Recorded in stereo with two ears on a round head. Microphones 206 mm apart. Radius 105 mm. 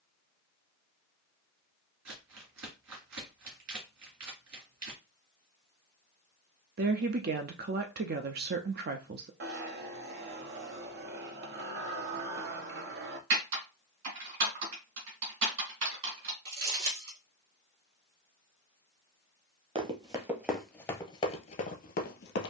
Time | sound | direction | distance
2.0 | crumpling | 70° right (ahead or behind) | 1.9 m
6.8 | a woman speaking | 45° right (ahead or behind) | 0.5 m
9.4 | a zipper | 45° right (ahead or behind) | 0.7 m
13.3 | typing on a keyboard | 60° right (ahead or behind) | 3 m
16.4 | crumpling | 85° right | 3.5 m
19.8 | running footsteps | 25° right (ahead or behind) | 1.0 m